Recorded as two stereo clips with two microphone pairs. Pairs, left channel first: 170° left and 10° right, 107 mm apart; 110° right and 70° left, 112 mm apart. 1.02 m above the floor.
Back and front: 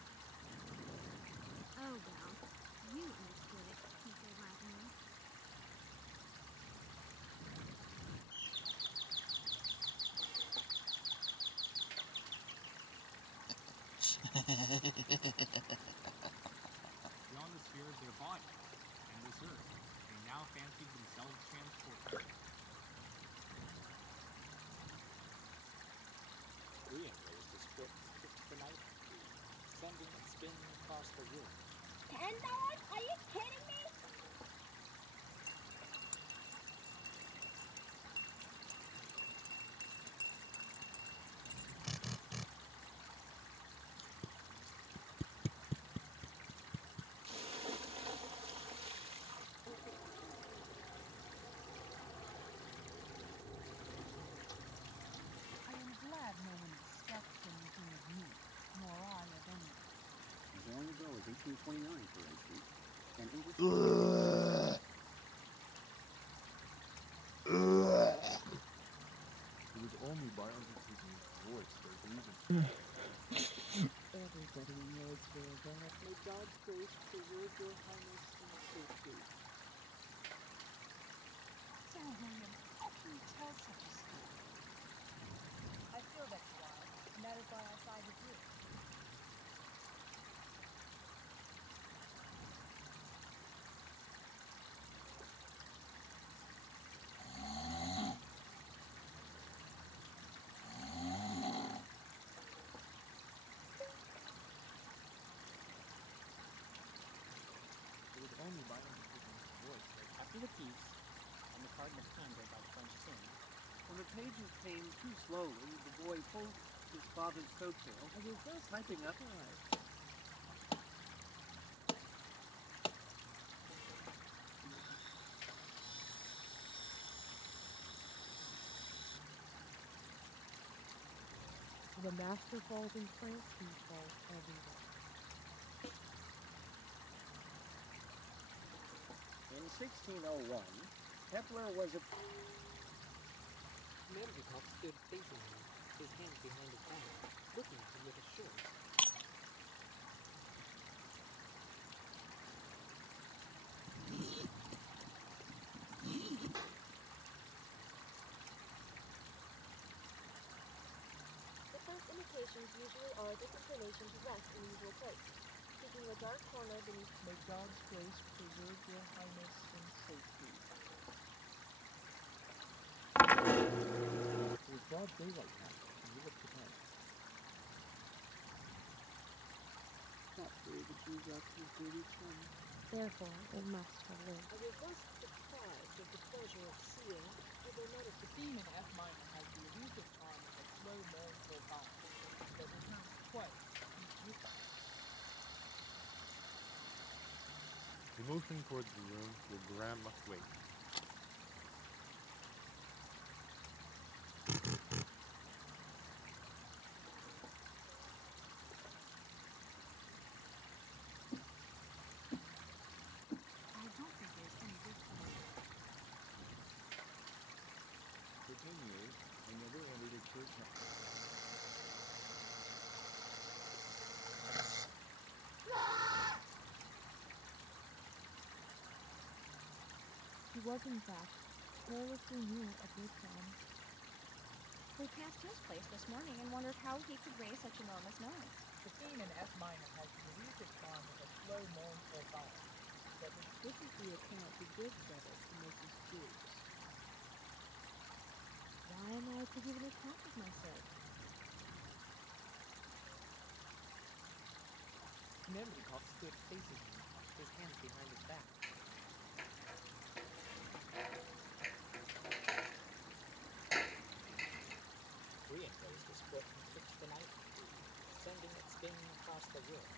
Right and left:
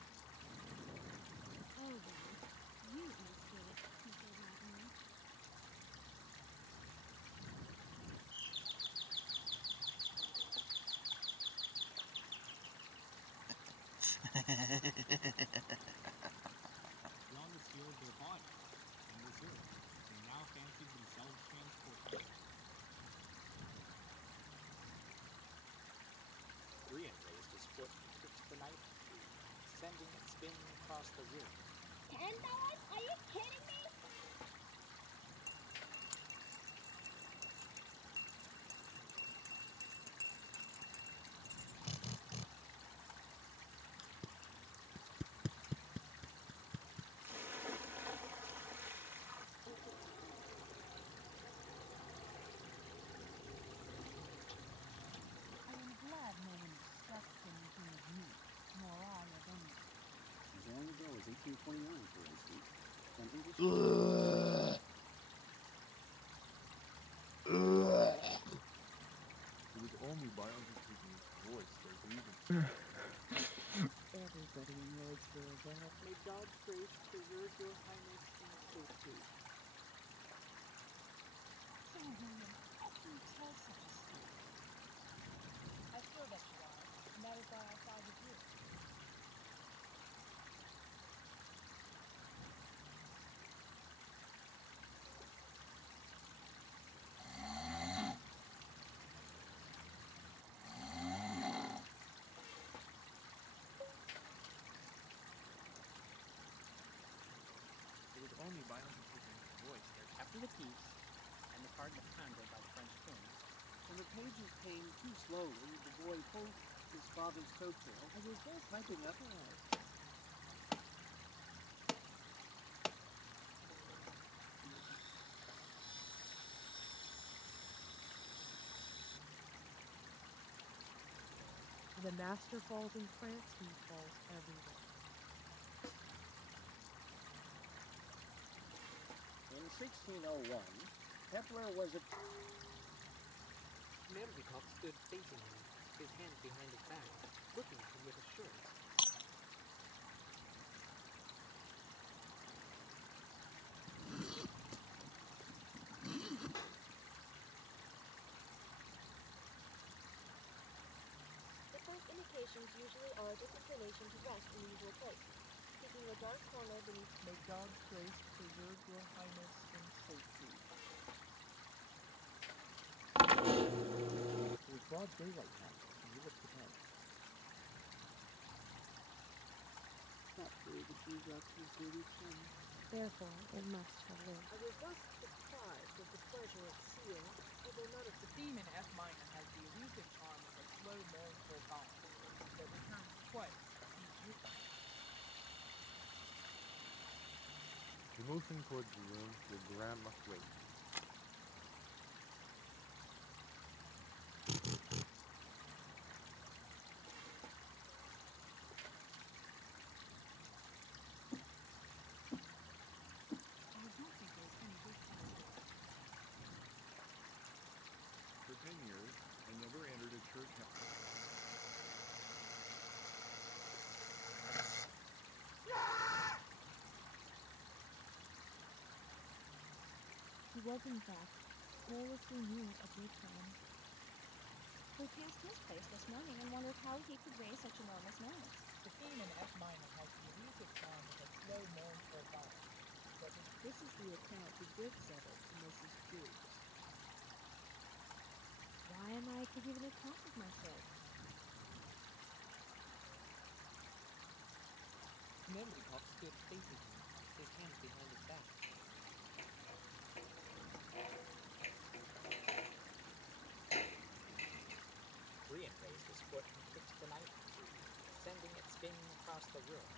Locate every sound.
0.4 s snoring: 125° left
1.8 s a woman speaking: 95° right
8.3 s a doorbell: 30° left
13.5 s laughter: 140° left
17.3 s a man speaking: 90° right
22.1 s dripping: 120° right
26.9 s a man speaking: 25° right
32.1 s a shout: 115° right
35.5 s cutlery clinking: 125° left
41.8 s a drill: 100° right
44.0 s tape being pulled: 150° left
47.2 s a splash: straight ahead
49.7 s a sliding door: 135° right
55.7 s a woman speaking: 110° left
60.5 s a man speaking: 80° right
63.6 s a scream: 145° right
69.7 s a man speaking: 165° right
72.5 s crying: 5° right
74.1 s a woman speaking: 145° left
76.0 s a woman speaking: 45° right
81.9 s a woman speaking: 75° left
85.9 s a woman speaking: 75° right
97.2 s snoring: 150° left
103.8 s a cowbell: 80° left
108.2 s a man speaking: 150° left
110.2 s a man speaking: 35° right
113.9 s a man speaking: 80° right
118.1 s a woman speaking: 130° right
119.7 s an alarm: 160° left
124.6 s sawing: 155° right
132.0 s a woman speaking: 160° left
135.8 s a snare drum: 175° right
139.5 s a man speaking: 60° right
142.1 s dishes clattering: 175° right
144.1 s a man speaking: 165° left
149.0 s breaking glass: 120° right
153.9 s a zipper: 15° right
156.5 s a clap: 60° right
161.7 s a woman speaking: 145° right
167.2 s a woman speaking: 135° left
173.2 s a drill: 100° left
174.7 s a man speaking: 175° right
180.4 s a woman speaking: 55° right
182.9 s a woman speaking: 35° left
184.5 s a woman speaking: straight behind
188.2 s a woman speaking: 145° left
194.4 s a hiss: 40° left
198.2 s a man speaking: 135° right
200.9 s a camera shutter: 135° left
204.5 s a drill: 60° left
211.3 s a whoosh: straight behind
213.7 s a woman speaking: 100° right
218.5 s a man speaking: 145° left
220.8 s a buzzer: 55° right
225.7 s a scream: 55° right
230.5 s a woman speaking: 105° right
235.0 s a woman speaking: 105° right
238.8 s a woman speaking: 65° left
243.6 s a woman speaking: 130° left
248.8 s a woman speaking: 40° right
255.5 s a man speaking: 125° right
258.6 s scissors: 100° right
265.5 s a man speaking: 165° left